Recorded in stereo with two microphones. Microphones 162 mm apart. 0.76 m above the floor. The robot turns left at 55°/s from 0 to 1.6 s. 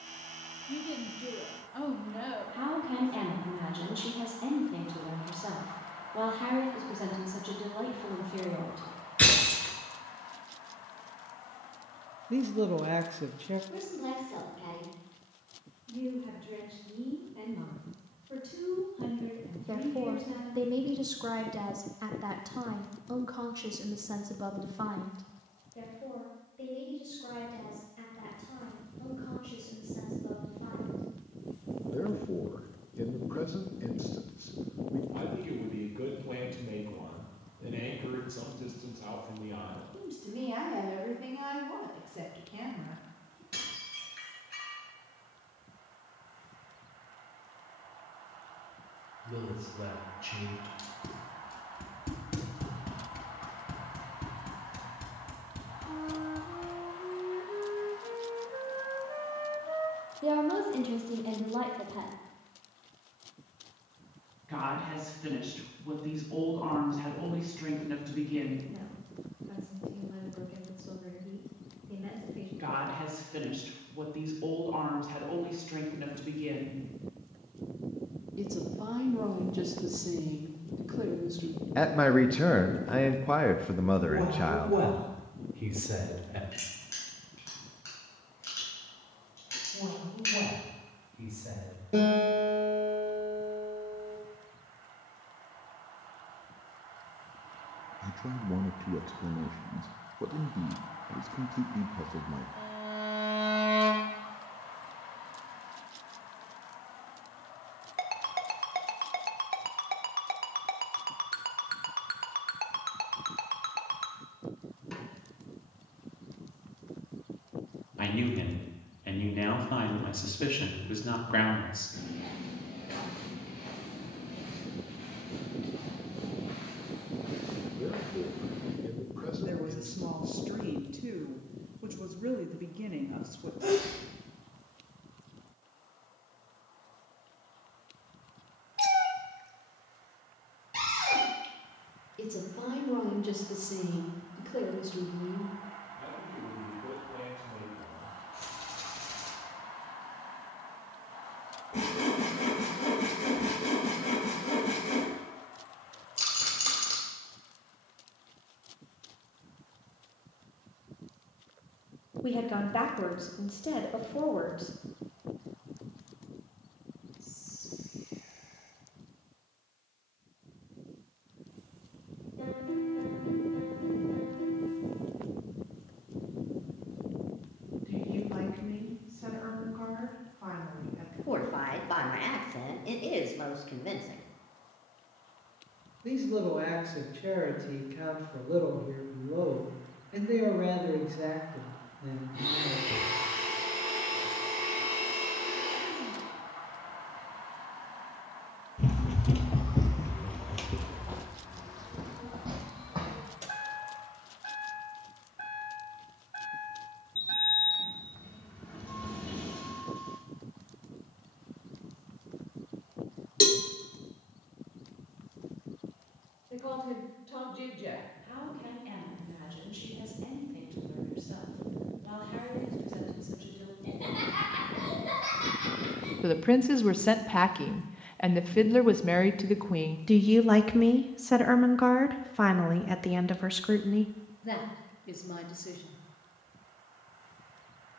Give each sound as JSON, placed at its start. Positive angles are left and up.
{"t": 0.7, "sound": "a woman speaking", "azimuth_deg": 60, "distance_m": 1.4}
{"t": 2.5, "sound": "a woman speaking", "side_deg": -30, "distance_m": 1.8}
{"t": 9.2, "sound": "breaking glass", "side_deg": 10, "distance_m": 1.2}
{"t": 12.3, "sound": "a man speaking", "side_deg": -45, "distance_m": 0.6}
{"t": 13.7, "sound": "a woman speaking", "side_deg": 30, "distance_m": 3.0}
{"t": 15.9, "sound": "a woman speaking", "side_deg": -35, "distance_m": 2.5}
{"t": 19.7, "sound": "a woman speaking", "side_deg": -20, "distance_m": 1.0}
{"t": 25.8, "sound": "a woman speaking", "side_deg": 50, "distance_m": 3.5}
{"t": 31.9, "sound": "a man speaking", "side_deg": 15, "distance_m": 0.9}
{"t": 35.1, "sound": "a man speaking", "side_deg": -65, "distance_m": 3.0}
{"t": 39.9, "sound": "a woman speaking", "side_deg": -35, "distance_m": 1.8}
{"t": 43.5, "sound": "dishes clattering", "side_deg": -85, "distance_m": 3.0}
{"t": 49.2, "sound": "a man speaking", "side_deg": -70, "distance_m": 2.5}
{"t": 50.8, "sound": "tape being pulled", "side_deg": 60, "distance_m": 1.5}
{"t": 55.9, "sound": "a flute", "side_deg": -25, "distance_m": 1.1}
{"t": 60.2, "sound": "a woman speaking", "side_deg": -35, "distance_m": 1.8}
{"t": 64.5, "sound": "a woman speaking", "side_deg": -5, "distance_m": 6.0}
{"t": 68.7, "sound": "a woman speaking", "side_deg": -15, "distance_m": 1.9}
{"t": 72.6, "sound": "a woman speaking", "side_deg": -60, "distance_m": 2.5}
{"t": 78.4, "sound": "a woman speaking", "side_deg": -20, "distance_m": 1.1}
{"t": 81.8, "sound": "a man speaking", "side_deg": 5, "distance_m": 0.6}
{"t": 84.1, "sound": "a man speaking", "side_deg": -65, "distance_m": 1.6}
{"t": 86.5, "sound": "crushing", "side_deg": 15, "distance_m": 4.0}
{"t": 89.7, "sound": "a man speaking", "side_deg": -70, "distance_m": 4.5}
{"t": 91.9, "sound": "a guitar", "side_deg": -45, "distance_m": 4.0}
{"t": 98.0, "sound": "a man speaking", "side_deg": -20, "distance_m": 0.5}
{"t": 102.6, "sound": "a violin", "side_deg": -30, "distance_m": 1.2}
{"t": 108.0, "sound": "a ringtone", "side_deg": -70, "distance_m": 0.7}
{"t": 114.9, "sound": "a snare drum", "side_deg": 0, "distance_m": 1.5}
{"t": 118.0, "sound": "a man speaking", "side_deg": 60, "distance_m": 1.6}
{"t": 121.9, "sound": "footsteps", "side_deg": 60, "distance_m": 5.0}
{"t": 127.7, "sound": "a man speaking", "side_deg": 5, "distance_m": 1.8}
{"t": 129.4, "sound": "a woman speaking", "side_deg": -55, "distance_m": 1.1}
{"t": 133.6, "sound": "a sneeze", "side_deg": -75, "distance_m": 3.5}
{"t": 138.8, "sound": "a cat meowing", "side_deg": -80, "distance_m": 0.8}
{"t": 140.7, "sound": "a cupboard door", "side_deg": -55, "distance_m": 3.5}
{"t": 142.2, "sound": "a woman speaking", "side_deg": 50, "distance_m": 2.5}
{"t": 146.0, "sound": "a man speaking", "side_deg": -50, "distance_m": 3.5}
{"t": 148.3, "sound": "a rattle", "side_deg": -35, "distance_m": 5.0}
{"t": 151.7, "sound": "sawing", "side_deg": 40, "distance_m": 1.4}
{"t": 156.2, "sound": "a rattle", "side_deg": -45, "distance_m": 2.5}
{"t": 162.2, "sound": "a woman speaking", "side_deg": 30, "distance_m": 1.4}
{"t": 167.2, "sound": "whispering", "side_deg": 75, "distance_m": 2.0}
{"t": 172.4, "sound": "a piano", "side_deg": 45, "distance_m": 6.0}
{"t": 177.8, "sound": "a woman speaking", "side_deg": -15, "distance_m": 5.5}
{"t": 181.3, "sound": "a woman speaking", "side_deg": 40, "distance_m": 1.5}
{"t": 186.0, "sound": "a man speaking", "side_deg": -70, "distance_m": 2.0}
{"t": 192.3, "sound": "a blender", "side_deg": -60, "distance_m": 3.5}
{"t": 198.8, "sound": "running footsteps", "side_deg": 50, "distance_m": 1.1}
{"t": 203.4, "sound": "a chime", "side_deg": -45, "distance_m": 1.1}
{"t": 207.2, "sound": "a sliding door", "side_deg": 10, "distance_m": 1.6}
{"t": 213.4, "sound": "a cowbell", "side_deg": 60, "distance_m": 0.9}
{"t": 216.5, "sound": "a woman speaking", "side_deg": 40, "distance_m": 3.0}
{"t": 218.2, "sound": "a woman speaking", "side_deg": -60, "distance_m": 4.5}
{"t": 223.8, "sound": "laughter", "side_deg": 45, "distance_m": 4.5}
{"t": 226.2, "sound": "a woman speaking", "side_deg": 5, "distance_m": 0.5}
{"t": 230.1, "sound": "a woman speaking", "side_deg": 0, "distance_m": 0.5}
{"t": 234.4, "sound": "a woman speaking", "side_deg": 60, "distance_m": 1.3}